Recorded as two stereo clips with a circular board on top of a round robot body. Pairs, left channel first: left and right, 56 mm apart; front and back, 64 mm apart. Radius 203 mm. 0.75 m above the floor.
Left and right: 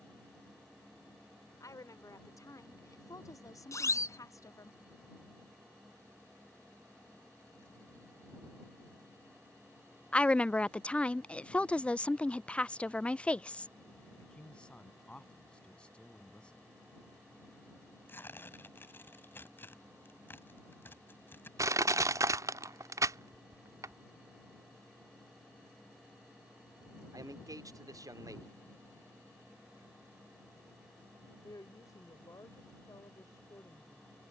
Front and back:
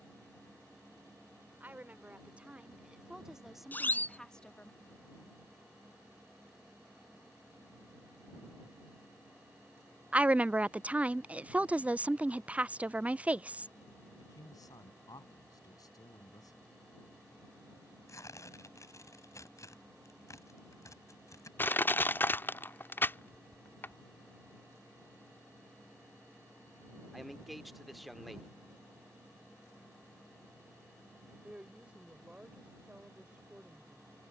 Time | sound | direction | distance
1.6 | a woman speaking | 115° left | ?
3.7 | a siren | 60° left | ?
10.1 | a woman speaking | 135° left | ?
14.2 | a man speaking | 20° left | ?
18.1 | tearing paper | 40° left | ?
21.6 | crushing | 60° right | ?
27.1 | a man speaking | 90° right | ?
31.4 | a woman speaking | 105° left | ?